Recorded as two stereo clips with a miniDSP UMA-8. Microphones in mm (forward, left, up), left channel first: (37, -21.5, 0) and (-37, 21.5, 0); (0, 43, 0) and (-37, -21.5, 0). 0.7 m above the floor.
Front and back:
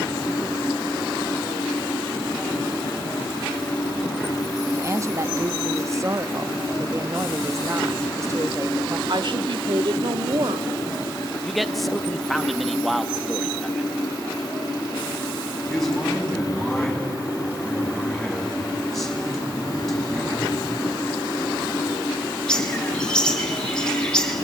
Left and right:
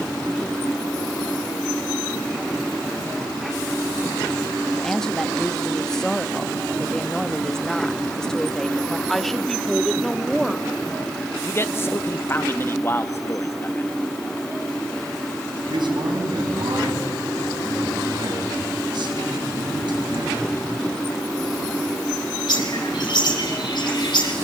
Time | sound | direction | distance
4.8 | a woman speaking | 140° left | 0.8 m
9.1 | a woman speaking | 145° left | 1.4 m
11.4 | a man speaking | 60° left | 1.0 m
15.7 | a man speaking | 115° right | 6.5 m
22.5 | a bird | 50° left | 4.5 m